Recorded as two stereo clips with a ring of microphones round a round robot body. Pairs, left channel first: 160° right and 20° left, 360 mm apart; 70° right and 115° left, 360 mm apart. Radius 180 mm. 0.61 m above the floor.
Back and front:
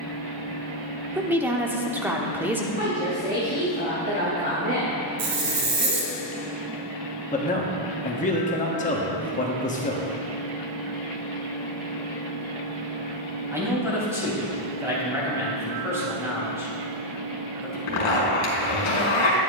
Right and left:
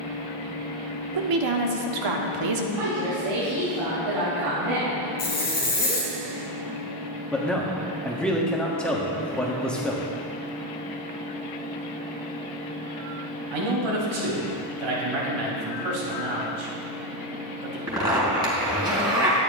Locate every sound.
1.1 s a woman speaking: 105° left, 1.1 m
2.8 s a woman speaking: 90° left, 3.5 m
5.2 s a zipper: straight ahead, 1.5 m
7.3 s a man speaking: 150° right, 1.2 m
13.5 s a man speaking: 105° left, 3.5 m
17.9 s a zipper: 170° right, 3.5 m